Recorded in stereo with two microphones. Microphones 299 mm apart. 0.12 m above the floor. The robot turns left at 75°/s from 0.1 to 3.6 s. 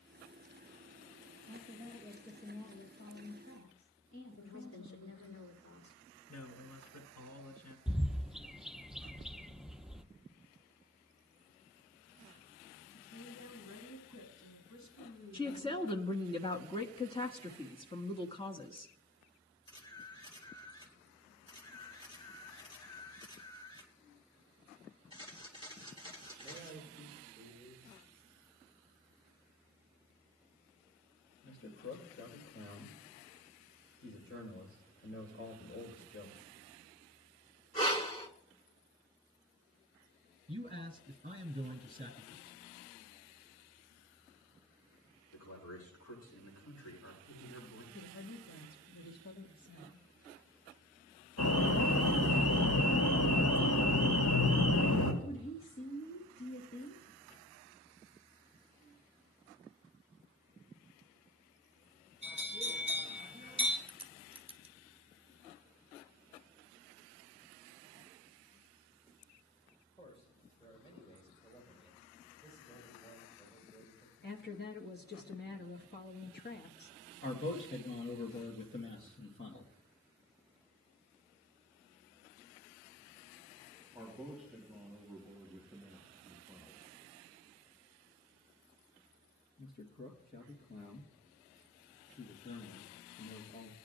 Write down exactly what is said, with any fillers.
After that, let's get some water following tracks. And the husband should never know the cost. No, we must put all the chances. She excelled in bringing about great catastrophes from little causes. Mister Crook shot a clown. He's a journalist and knows all the oldest jokes. You ask if I am going to sacrifice. The cleverest crooks in the country are picking your brains. The heavy friends with his brother and son. Would he see me, do you think? After that, it was just a matter of following tracks. Our boats had gone overboard with the mast and funnel. Our boats had gone overboard with the mast and funnel. Mister Crook shouted clown. He was journalist and knows all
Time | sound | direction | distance
1.5 | a woman speaking | 115° right | 2.5 m
4.4 | a woman speaking | 65° left (ahead or behind) | 5.5 m
6.3 | a man speaking | 80° left | 7.5 m
7.9 | a bird | centre (ahead or behind) | 0.6 m
12.9 | a woman speaking | 75° left (ahead or behind) | 4.5 m
15.3 | a woman speaking | 15° left (ahead or behind) | 1.1 m
19.7 | a camera shutter | 15° left (ahead or behind) | 2 m
26.4 | a man speaking | 30° left (ahead or behind) | 6.5 m
31.4 | a man speaking | 45° left (ahead or behind) | 5.5 m
37.8 | breathing | 20° left (ahead or behind) | 1.6 m
40.5 | a man speaking | 25° right (ahead or behind) | 1.3 m
45.3 | a man speaking | 60° left (ahead or behind) | 8.5 m
47.9 | a woman speaking | 50° left (ahead or behind) | 2.5 m
51.4 | an alarm | 75° left (ahead or behind) | 5 m
55.2 | a woman speaking | 45° left (ahead or behind) | 2 m
62.2 | a bell | 20° right (ahead or behind) | 1.6 m
63.9 | a crack | 20° right (ahead or behind) | 0.9 m
70.0 | a man speaking | 20° left (ahead or behind) | 7 m
74.2 | a woman speaking | 35° left (ahead or behind) | 1.7 m
77.2 | a man speaking | 45° left (ahead or behind) | 2.5 m
84.0 | a man speaking | centre (ahead or behind) | 3.5 m
89.6 | a man speaking | 30° left (ahead or behind) | 2.5 m